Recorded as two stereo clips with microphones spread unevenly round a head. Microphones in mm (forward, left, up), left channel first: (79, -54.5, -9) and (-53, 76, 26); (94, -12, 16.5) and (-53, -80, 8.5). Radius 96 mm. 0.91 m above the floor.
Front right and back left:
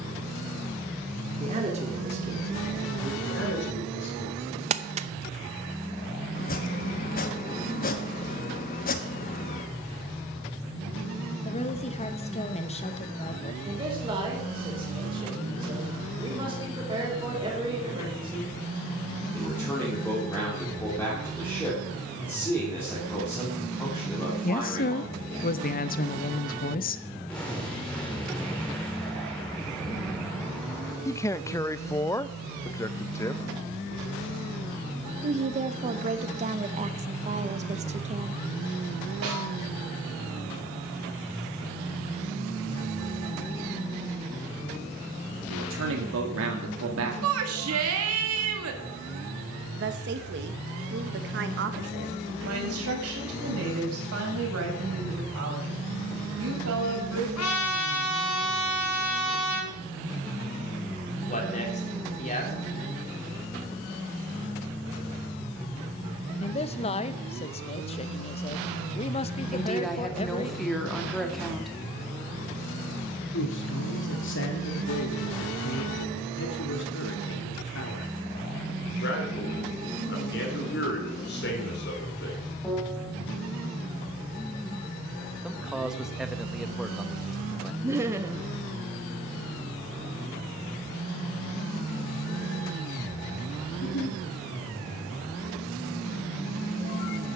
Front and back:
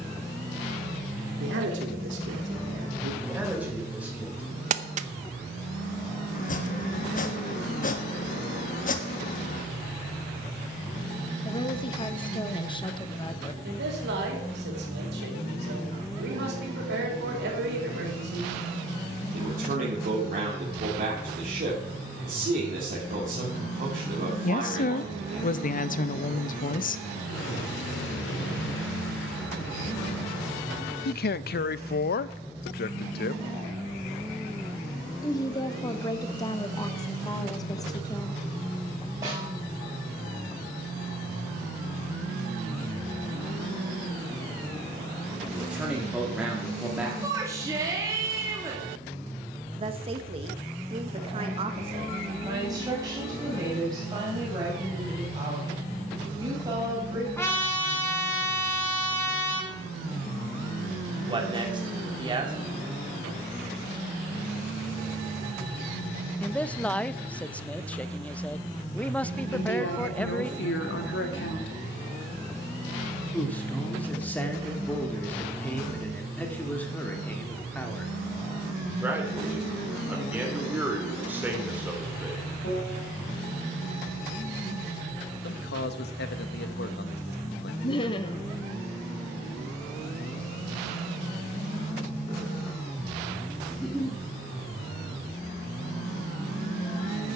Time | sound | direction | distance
1.4 | a man speaking | 165° right | 2 m
3.2 | a man speaking | 70° right | 4 m
4.7 | crumpling | 170° right | 0.8 m
6.3 | chopping | 10° right | 1.4 m
11.4 | a woman speaking | 25° right | 1.2 m
13.6 | a man speaking | 155° right | 4 m
19.3 | a man speaking | 120° right | 3 m
24.4 | a woman speaking | 10° right | 0.8 m
27.3 | an explosion | 40° left | 3.5 m
31.1 | a man speaking | 20° left | 0.5 m
35.2 | a woman speaking | 85° left | 0.8 m
39.2 | a snare drum | 130° left | 5 m
45.5 | a man speaking | 120° left | 1.8 m
47.2 | a shout | 130° left | 1.8 m
49.8 | a woman speaking | 160° left | 1.2 m
52.4 | a woman speaking | 130° left | 4.5 m
57.4 | a trumpet | 50° right | 3.5 m
61.3 | a man speaking | 95° right | 3 m
66.4 | a man speaking | 55° right | 0.5 m
69.5 | a woman speaking | 40° left | 2 m
73.3 | a man speaking | 55° right | 2.5 m
79.0 | a man speaking | 75° right | 3 m
82.6 | a piano | 35° left | 1.9 m
85.4 | a man speaking | 45° left | 1.0 m
87.8 | laughter | 50° left | 0.9 m
93.7 | a giggle | 65° right | 2.5 m